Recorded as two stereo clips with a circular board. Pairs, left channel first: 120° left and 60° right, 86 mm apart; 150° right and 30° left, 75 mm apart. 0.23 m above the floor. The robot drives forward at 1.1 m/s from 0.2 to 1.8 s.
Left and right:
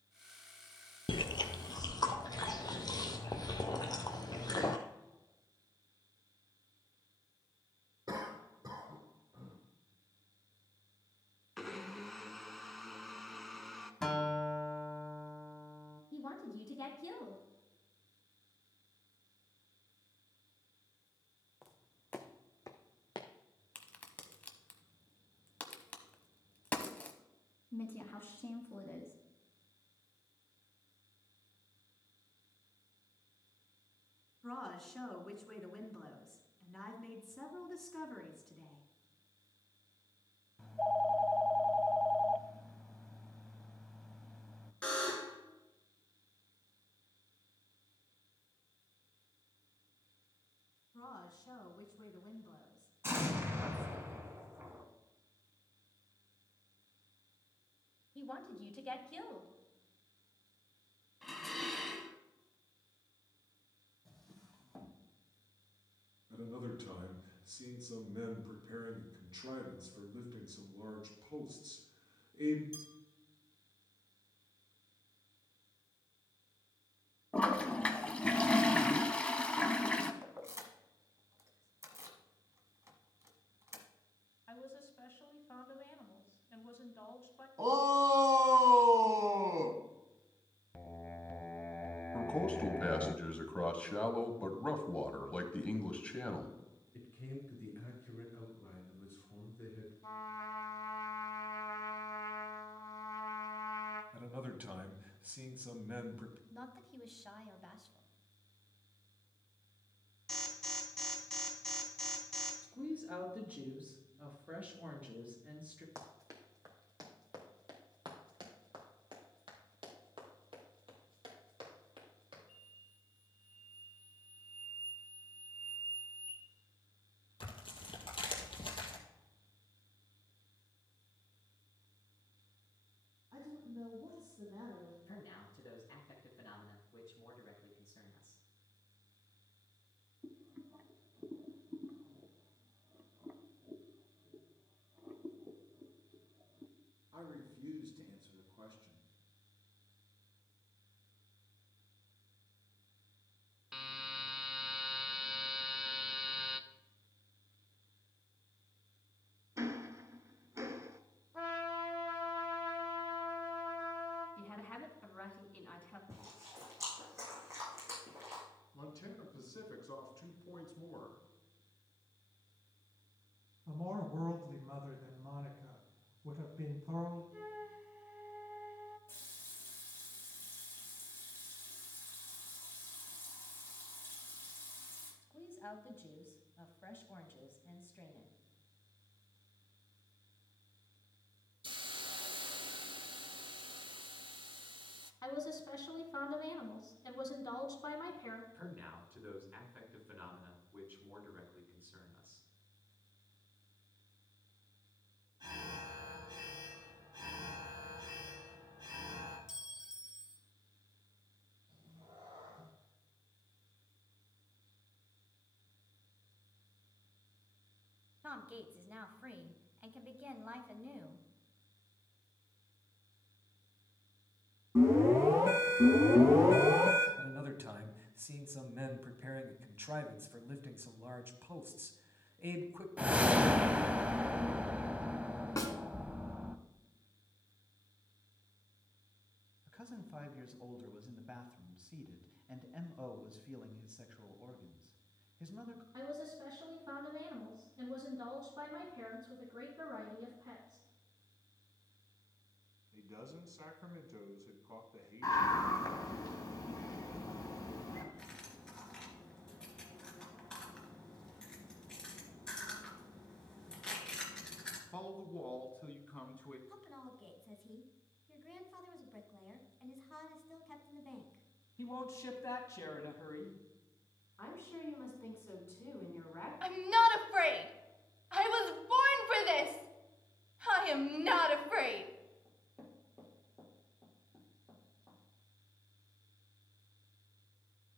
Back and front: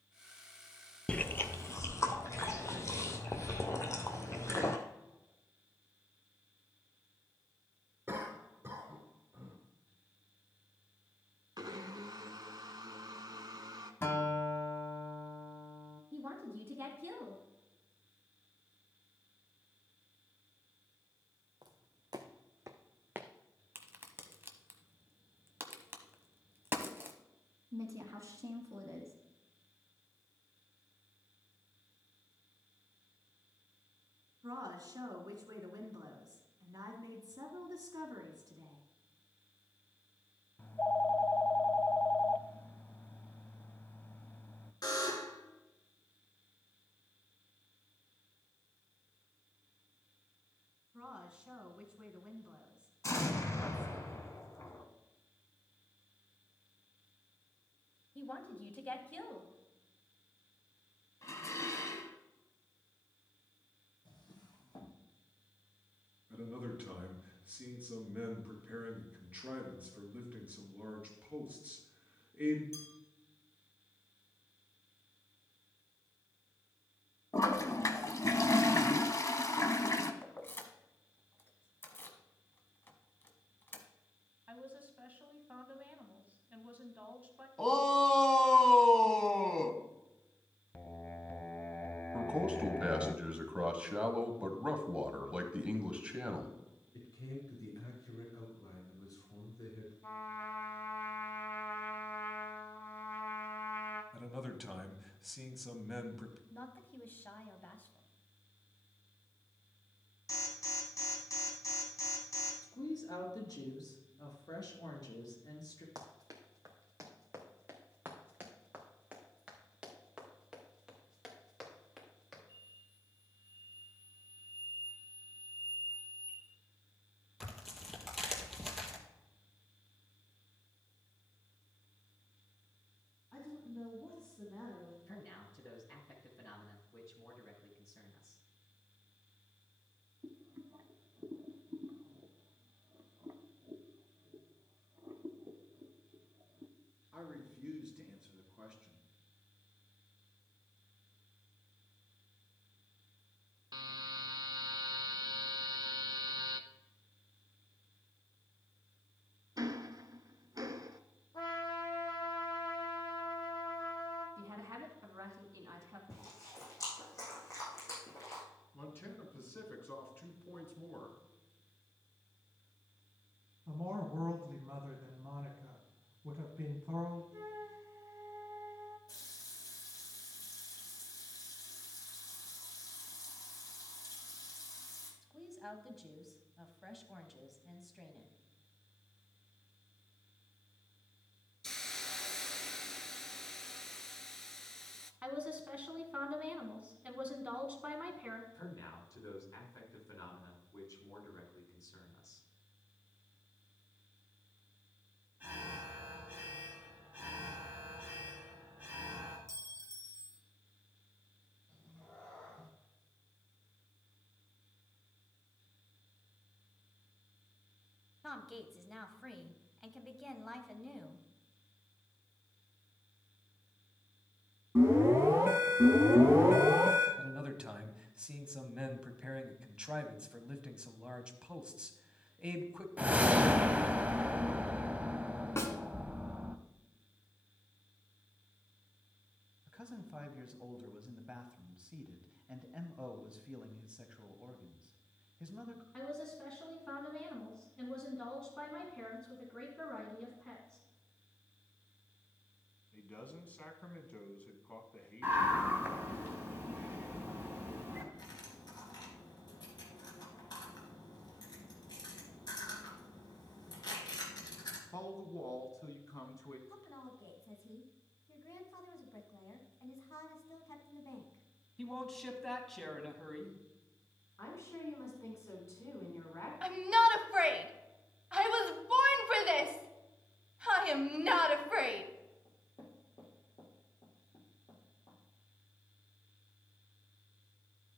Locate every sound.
1.1 s chewing: 135° left, 0.5 m; by 4.8 s 160° left, 1.2 m
8.1 s a cough: 25° right, 3.5 m
11.6 s a blender: 30° left, 0.7 m
14.0 s a guitar: 160° right, 1.1 m
16.1 s a woman speaking: 80° left, 2 m
21.6 s footsteps: 35° left, 1.3 m; by 23.3 s 95° left, 1.0 m
23.8 s a crack: 60° left, 1.0 m
27.7 s a woman speaking: 60° left, 2 m
34.4 s a woman speaking: 35° left, 2.5 m
40.6 s a phone ringing: 160° right, 0.6 m
44.8 s a buzzer: 165° right, 2.5 m
50.9 s a woman speaking: 100° left, 1.8 m
53.0 s an explosion: 115° right, 1.4 m
58.1 s a woman speaking: straight behind, 1.5 m
61.2 s dishes clattering: 150° right, 1.1 m
64.0 s a drawer: 155° right, 2 m
66.3 s a man speaking: 40° right, 3 m
72.7 s a bell: 155° left, 3 m
77.3 s a toilet flushing: 170° right, 0.8 m
80.2 s keys jangling: 105° right, 1.2 m
84.5 s a woman speaking: 80° left, 1.3 m
87.6 s a shout: 75° right, 1.2 m
90.7 s singing: 175° left, 0.6 m
92.1 s a man speaking: 75° left, 1.1 m
96.9 s a man speaking: straight behind, 4.5 m
100.0 s a trumpet: 155° left, 0.9 m
104.1 s a man speaking: 55° right, 1.2 m
106.5 s a woman speaking: 145° right, 1.0 m
110.3 s an alarm: 155° right, 2.5 m
112.6 s a woman speaking: 130° right, 3 m
116.0 s running footsteps: 5° right, 2.5 m; by 122.4 s 65° right, 4.5 m
122.5 s an explosion: 165° right, 4 m
127.4 s tearing paper: 120° left, 2 m
133.3 s a woman speaking: 80° right, 2.5 m
135.1 s a man speaking: 160° left, 4 m
140.2 s boiling: 5° left, 0.8 m
147.1 s a man speaking: 50° right, 3 m
153.7 s a buzzer: 25° left, 0.6 m
159.6 s ticking: 5° right, 0.6 m
161.3 s a trumpet: 135° right, 2.5 m
164.4 s a woman speaking: 55° left, 2 m
166.1 s chewing: 110° right, 4.5 m
168.7 s a man speaking: 155° left, 3.5 m
173.7 s a man speaking: 25° right, 1.5 m
177.3 s a flute: 10° left, 0.8 m
179.1 s a running tap: straight behind, 4.5 m
185.2 s a woman speaking: 115° left, 1.3 m
191.6 s a hiss: 70° right, 0.5 m
195.2 s a woman speaking: 95° left, 1.7 m
198.5 s a man speaking: 125° right, 3 m
205.4 s an alarm: 35° right, 3 m
209.5 s a clink: 20° left, 1.2 m
211.7 s a cat meowing: 75° right, 3.5 m
218.2 s a woman speaking: 60° right, 1.0 m
224.8 s an alarm: 15° right, 2.5 m
227.2 s a man speaking: 35° right, 1.0 m
233.0 s a whoosh: 10° right, 0.6 m
235.6 s a snare drum: 165° left, 1.3 m
239.7 s a man speaking: 10° right, 1.0 m
245.9 s a woman speaking: 75° right, 2.0 m
252.9 s a man speaking: 90° right, 1.5 m
255.2 s a scream: 90° left, 2.5 m
258.1 s cutlery clinking: 160° right, 2.5 m
264.9 s a man speaking: 170° right, 1.5 m
266.7 s a woman speaking: 155° right, 1.7 m
271.8 s a man speaking: 125° left, 1.7 m
274.4 s a woman speaking: 175° left, 2.5 m
276.6 s a shout: 15° right, 1.0 m
282.4 s knocking: 145° right, 5 m